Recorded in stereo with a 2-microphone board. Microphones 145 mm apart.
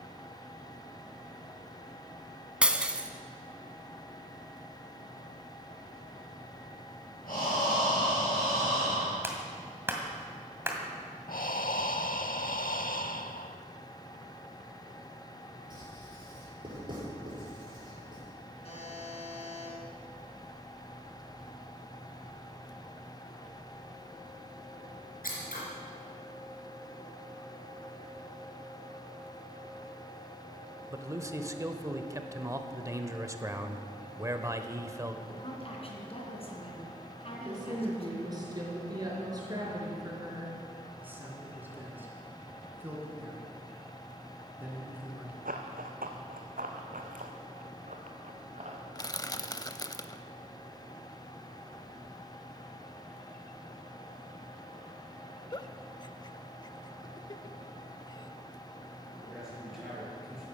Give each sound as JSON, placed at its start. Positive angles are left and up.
{"t": 2.6, "sound": "breaking glass", "side_deg": -5, "distance_m": 1.0}
{"t": 7.2, "sound": "breathing", "side_deg": 75, "distance_m": 6.5}
{"t": 9.2, "sound": "a clap", "side_deg": -15, "distance_m": 1.9}
{"t": 11.3, "sound": "breathing", "side_deg": 70, "distance_m": 0.6}
{"t": 15.7, "sound": "writing", "side_deg": -30, "distance_m": 7.5}
{"t": 18.6, "sound": "a buzzer", "side_deg": 45, "distance_m": 4.0}
{"t": 25.2, "sound": "scissors", "side_deg": 80, "distance_m": 4.0}
{"t": 30.9, "sound": "a man speaking", "side_deg": -20, "distance_m": 0.9}
{"t": 35.3, "sound": "a woman speaking", "side_deg": 40, "distance_m": 3.0}
{"t": 37.3, "sound": "a woman speaking", "side_deg": -25, "distance_m": 4.0}
{"t": 41.0, "sound": "a man speaking", "side_deg": -15, "distance_m": 3.0}
{"t": 45.5, "sound": "running footsteps", "side_deg": -75, "distance_m": 1.5}
{"t": 49.0, "sound": "crushing", "side_deg": 25, "distance_m": 0.6}
{"t": 55.5, "sound": "a giggle", "side_deg": 30, "distance_m": 0.5}
{"t": 59.2, "sound": "a man speaking", "side_deg": -5, "distance_m": 7.0}